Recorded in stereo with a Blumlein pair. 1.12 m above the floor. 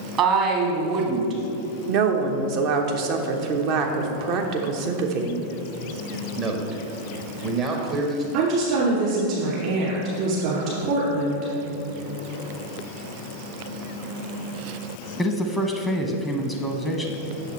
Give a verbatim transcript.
I wouldn't. No one was allowed to suffer through lack of practical sympathy. Note. We now clearly... I'm just on a visit to my aunt who's gone to Portland. It is the first phase of human civilization.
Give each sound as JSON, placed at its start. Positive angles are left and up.
{"t": 0.2, "sound": "a woman speaking", "azimuth_deg": -35, "distance_m": 1.7}
{"t": 1.9, "sound": "a woman speaking", "azimuth_deg": -45, "distance_m": 0.9}
{"t": 6.4, "sound": "a man speaking", "azimuth_deg": -35, "distance_m": 1.2}
{"t": 8.3, "sound": "a woman speaking", "azimuth_deg": -40, "distance_m": 2.5}
{"t": 15.2, "sound": "a man speaking", "azimuth_deg": 0, "distance_m": 0.8}